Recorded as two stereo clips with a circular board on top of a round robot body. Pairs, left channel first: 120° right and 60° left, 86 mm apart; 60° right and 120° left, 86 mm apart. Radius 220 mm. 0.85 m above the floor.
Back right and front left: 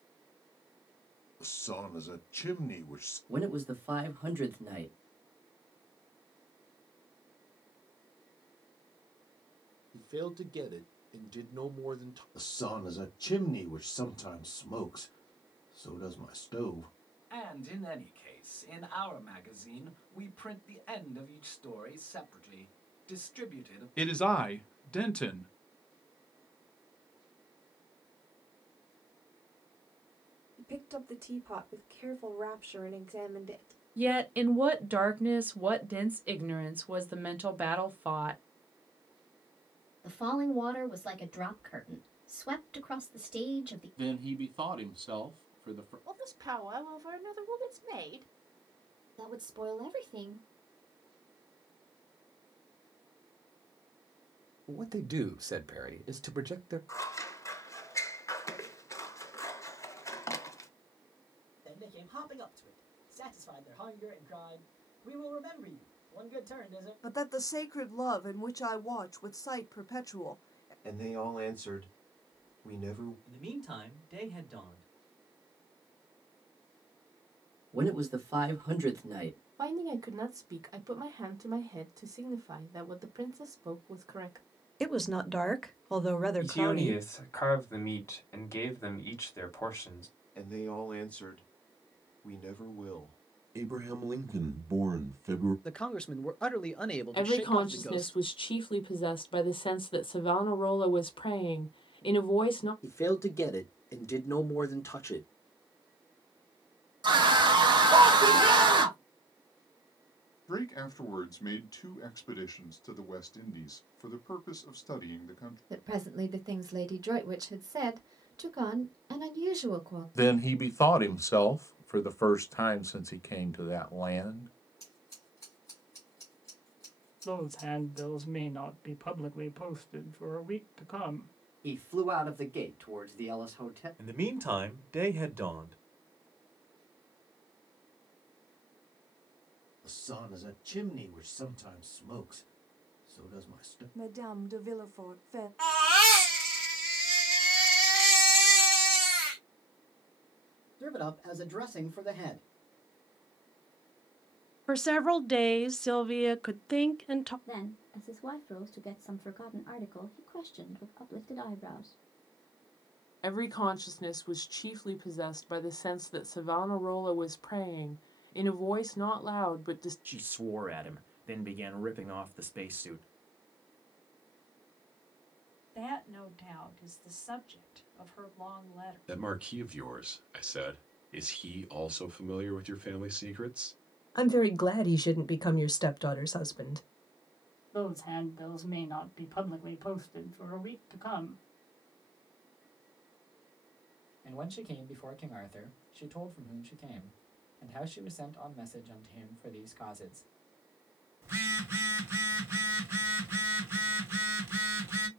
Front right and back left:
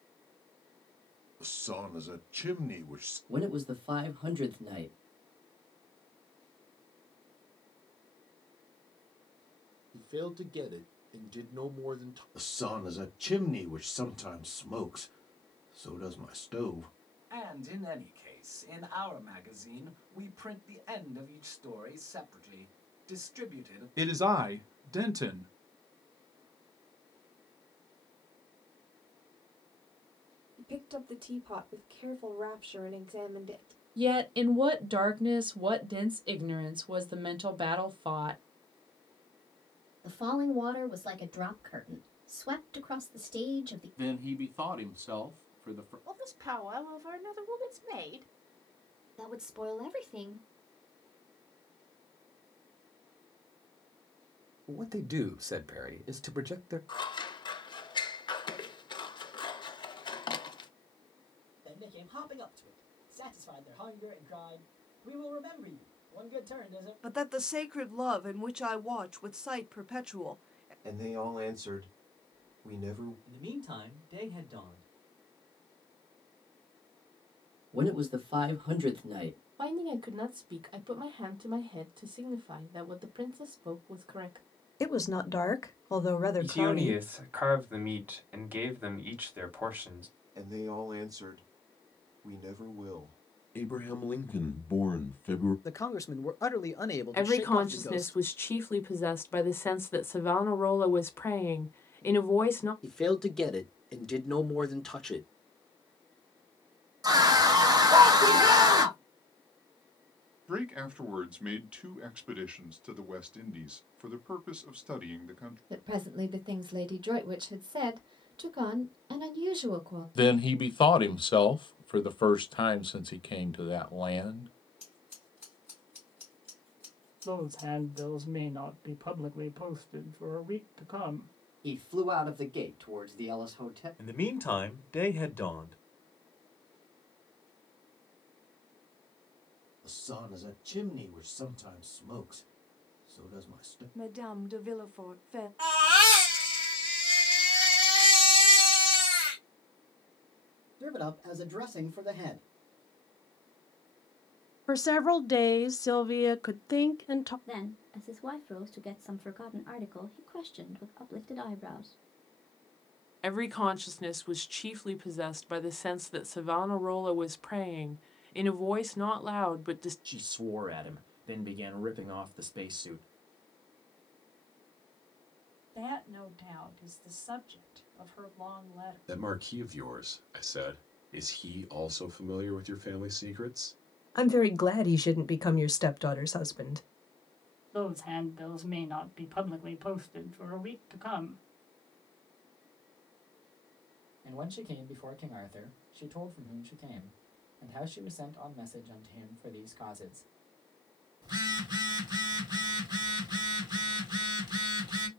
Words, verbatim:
The sun is a chimney which... When it was the five hundredth night. He failed to get it, and did no more than... T the sun is a chimney which sometimes smokes. So does my stove. And in any case, in our magazine, we print the end of each story separately, distributed... It is I, Denton. He picked up the teapot with careful rapture and examined it. Yet, in what darkness, what dense ignorance was the mental battle fought? The falling water was like a drop curtain, swept across the stage of the... Then he bethought himself for the... All this power over another woman's maid? That would spoil everything. What they do, said Perry, is to project their... Then they came hopping up to it, satisfied their hunger and cried, "We will remember you. One good turn, does it?" But that the sacred love in which I watch with sight perpetual. And they all answered, "We never..." In the meantime, day had dawned. When it was the five hundredth night. Finding I could not speak, I put my hand to my head to signify that what the princess spoke was correct. It was not dark, although rather cloudy. Eteonius carved the meat and gave them each their portions. And they all answered, "We never will." Abraham Lincoln, born February... The congressmen were utterly unable to Every shake consciousness off the was chiefly possessed by the sense that Savonarola was praying, in a voice not... He failed to get it, and did no more than touch it. Drake afterwards made two expeditions to the West Indies for the purpose of studying the country. But presently the things Lady Droitwich had said took on an unusual quality. Then he bethought himself, for the first time since he came to that land. Those handbills may not be publicly posted for a week to come. He flew out of the gate towards the Ellis Hotel. In the meantime, day had dawned. The sun is a chimney which sometimes smokes. So does my stove. Madame de Villefort fed. Serve it up as a dressing for the head. For several days, Sylvia could think and talk. Then, as his wife rose to get some forgotten article, he questioned with uplifted eyebrows. Every consciousness was chiefly possessed by the sense that Savonarola was praying, in a voice not loud but dis- She swore at him, then began ripping off the spacesuit. That, no doubt, is the subject of her long letter. That Marquis of yours, I said, is he also familiar with your family secrets? I'm very glad he shouldn't become your stepdaughter's husband. Those handbills may not be publicly posted for a week to come. And when she came before King Arthur, she told from whom she came, and how she was sent on message unto him for these causes.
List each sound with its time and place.
1.4 s a man speaking: straight behind, 0.8 m
3.3 s a man speaking: 125° left, 1.4 m
9.9 s a man speaking: 90° left, 0.9 m
12.3 s a man speaking: 155° right, 0.9 m
17.3 s a man speaking: 170° left, 1.7 m
24.0 s a man speaking: 165° left, 0.7 m
30.6 s a woman speaking: 120° left, 1.6 m
34.0 s a woman speaking: 130° left, 0.9 m
40.0 s a woman speaking: 140° left, 1.9 m
44.0 s a man speaking: 65° left, 1.1 m
46.1 s a woman speaking: 85° left, 0.9 m
49.2 s a woman speaking: 40° left, 0.7 m
54.7 s a man speaking: 85° left, 0.9 m
56.9 s scissors: 75° right, 0.6 m
61.6 s a man speaking: 100° left, 1.8 m
67.0 s a woman speaking: 160° right, 0.6 m
70.8 s a man speaking: 170° left, 1.4 m
73.2 s a man speaking: 150° left, 1.9 m
77.7 s a man speaking: 115° left, 1.4 m
79.6 s a woman speaking: 105° left, 1.1 m
84.8 s a woman speaking: 35° right, 0.8 m
86.4 s a man speaking: 175° right, 1.5 m
90.3 s a man speaking: 165° left, 1.1 m
93.5 s a man speaking: 5° left, 0.9 m
95.7 s a man speaking: 45° right, 0.6 m
97.1 s a woman speaking: 125° right, 0.7 m
102.8 s a man speaking: 140° right, 1.0 m
107.0 s a scream: 80° left, 1.2 m
110.5 s a man speaking: 165° right, 0.8 m
115.7 s a woman speaking: 100° left, 1.2 m
120.2 s a man speaking: 70° right, 0.6 m
124.8 s scissors: 175° right, 0.7 m
127.2 s a woman speaking: 155° left, 1.0 m
131.6 s a man speaking: 120° left, 1.5 m
134.0 s a man speaking: straight ahead, 0.9 m
139.8 s a man speaking: 95° left, 1.6 m
143.9 s a woman speaking: 50° left, 0.9 m
145.6 s a baby crying: 155° left, 0.7 m
150.8 s a man speaking: 140° left, 1.7 m
154.7 s a woman speaking: 40° right, 0.5 m
157.5 s a woman speaking: 145° right, 0.9 m
163.2 s a woman speaking: 150° right, 0.6 m
170.1 s a man speaking: 125° left, 0.8 m
175.8 s a woman speaking: 145° left, 2 m
179.1 s a man speaking: 130° left, 1.1 m
184.2 s a woman speaking: 95° right, 0.7 m
187.7 s a woman speaking: 160° right, 1.5 m
194.2 s a man speaking: 150° left, 1.9 m
201.2 s a phone buzzing: 110° left, 1.4 m